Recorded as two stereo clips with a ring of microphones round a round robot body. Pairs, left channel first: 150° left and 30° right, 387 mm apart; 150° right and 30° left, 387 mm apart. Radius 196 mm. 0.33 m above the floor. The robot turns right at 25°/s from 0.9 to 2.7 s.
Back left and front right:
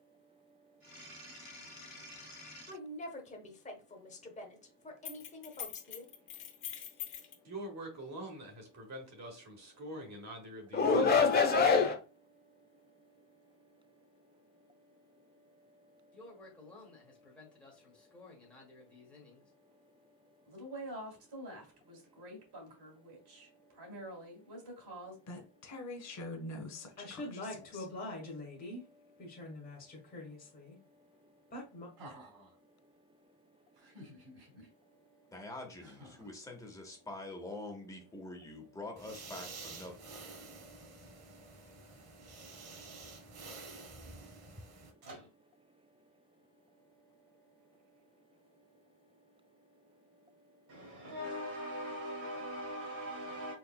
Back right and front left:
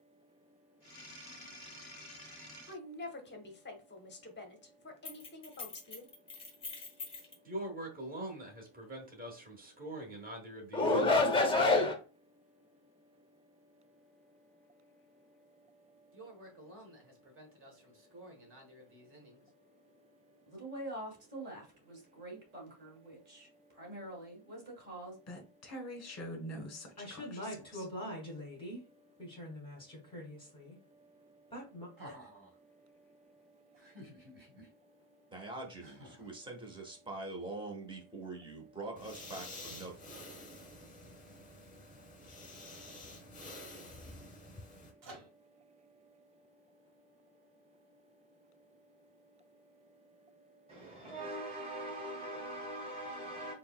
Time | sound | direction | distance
2.7 | a woman speaking | 165° right | 0.9 m
5.0 | keys jangling | 150° left | 1.0 m
7.5 | a man speaking | 25° right | 1.3 m
10.7 | a shout | 150° left | 0.8 m
16.1 | a man speaking | 65° left | 1.3 m
20.5 | a woman speaking | 30° right | 2.5 m
25.3 | a woman speaking | 175° left | 1.2 m
27.0 | a woman speaking | 155° left | 1.5 m
32.0 | laughter | 20° right | 3 m
35.3 | a man speaking | 85° left | 0.8 m
39.0 | breathing | 80° right | 0.9 m
45.0 | a microwave | 15° right | 1.6 m
50.7 | a bell | 40° right | 1.9 m